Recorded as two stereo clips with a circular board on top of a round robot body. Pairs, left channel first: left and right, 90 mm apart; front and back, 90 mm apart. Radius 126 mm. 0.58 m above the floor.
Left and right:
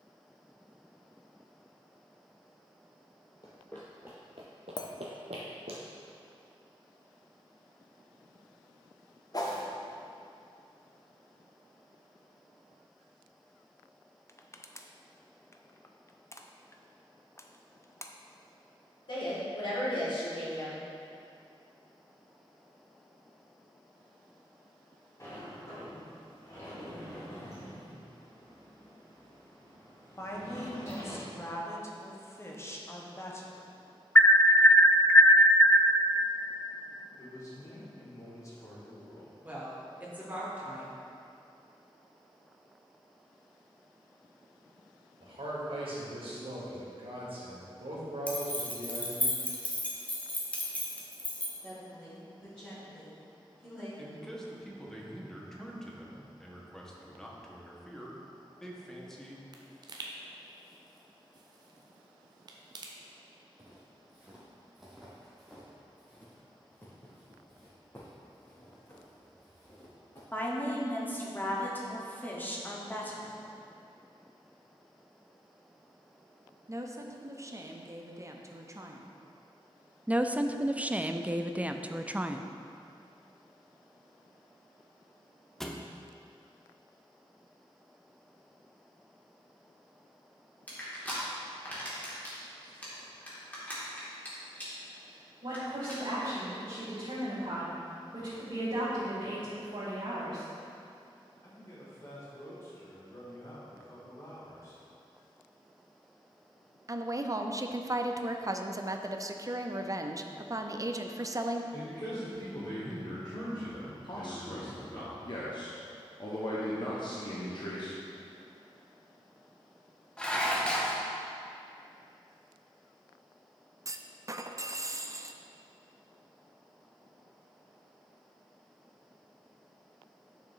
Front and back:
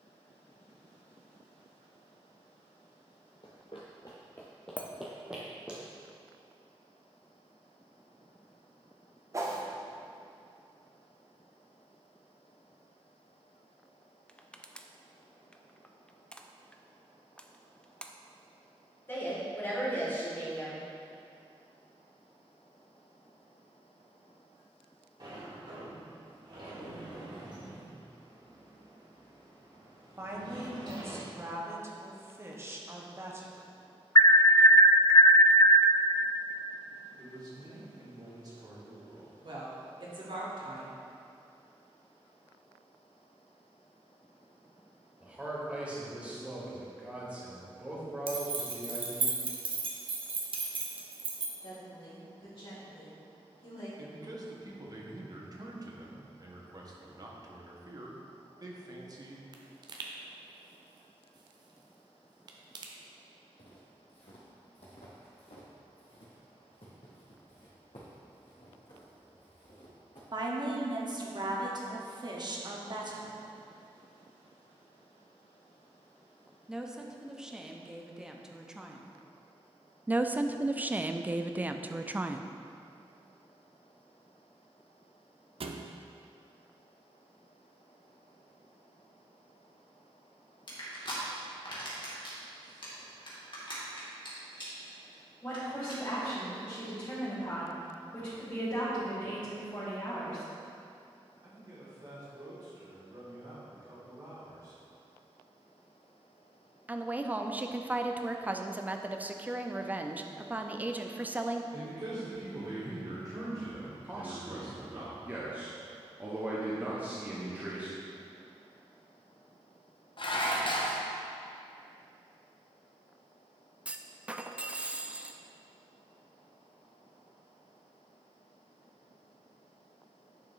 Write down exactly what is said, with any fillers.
Say it, whatever it is you're being done. Finally, this rabbit or fish are better. It was many moments for the world. Well, it's about time. The hard ice of this slogan, godsend, both brothers of the idea. Suddenly, but gently, he lay. And because the people they hindered turned to them and requested them not to interfere, they fancied. Finely minced rabbit or fish are better. No sentiment of shame gave a damp to her triumph. No sentiment of shame gave a damp to her triumph. What course of action could she determine upon, which could be adopted in eight to forty hours? I can get a fat roadster and run you out in a couple of hours. On the way home, she confided to her cousins a method of securing revenge upon the agent for selling. And because the people they hindered turned to them, possibly not. Yes, although I did not see any trace.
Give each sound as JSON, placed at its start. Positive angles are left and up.
{"t": 3.4, "sound": "running footsteps", "azimuth_deg": 40, "distance_m": 0.7}
{"t": 4.8, "sound": "a clink", "azimuth_deg": 70, "distance_m": 0.8}
{"t": 9.3, "sound": "a whoosh", "azimuth_deg": 130, "distance_m": 1.3}
{"t": 14.3, "sound": "crushing", "azimuth_deg": 70, "distance_m": 0.7}
{"t": 19.1, "sound": "a woman speaking", "azimuth_deg": 65, "distance_m": 2.5}
{"t": 25.2, "sound": "a sliding door", "azimuth_deg": 145, "distance_m": 2.5}
{"t": 30.2, "sound": "a woman speaking", "azimuth_deg": 135, "distance_m": 1.5}
{"t": 34.1, "sound": "an alarm", "azimuth_deg": 25, "distance_m": 0.8}
{"t": 37.2, "sound": "a man speaking", "azimuth_deg": 140, "distance_m": 3.0}
{"t": 39.4, "sound": "a woman speaking", "azimuth_deg": -160, "distance_m": 2.5}
{"t": 45.2, "sound": "a man speaking", "azimuth_deg": -105, "distance_m": 2.0}
{"t": 48.3, "sound": "keys jangling", "azimuth_deg": 165, "distance_m": 1.2}
{"t": 51.6, "sound": "a woman speaking", "azimuth_deg": 15, "distance_m": 3.0}
{"t": 54.0, "sound": "a man speaking", "azimuth_deg": 170, "distance_m": 1.6}
{"t": 59.5, "sound": "a pop", "azimuth_deg": -135, "distance_m": 0.5}
{"t": 63.6, "sound": "footsteps", "azimuth_deg": -25, "distance_m": 1.8}
{"t": 70.3, "sound": "a woman speaking", "azimuth_deg": 155, "distance_m": 1.6}
{"t": 76.7, "sound": "a woman speaking", "azimuth_deg": -100, "distance_m": 1.0}
{"t": 80.1, "sound": "a woman speaking", "azimuth_deg": -140, "distance_m": 0.6}
{"t": 85.6, "sound": "a thud", "azimuth_deg": 175, "distance_m": 0.6}
{"t": 90.7, "sound": "crushing", "azimuth_deg": 20, "distance_m": 2.5}
{"t": 95.4, "sound": "a woman speaking", "azimuth_deg": -65, "distance_m": 3.0}
{"t": 101.4, "sound": "a man speaking", "azimuth_deg": 140, "distance_m": 2.5}
{"t": 106.9, "sound": "a woman speaking", "azimuth_deg": -115, "distance_m": 0.7}
{"t": 111.7, "sound": "a man speaking", "azimuth_deg": 135, "distance_m": 2.0}
{"t": 114.0, "sound": "a man speaking", "azimuth_deg": 110, "distance_m": 1.2}
{"t": 120.2, "sound": "dishes clattering", "azimuth_deg": 10, "distance_m": 1.0}
{"t": 123.8, "sound": "a clunk", "azimuth_deg": -110, "distance_m": 0.6}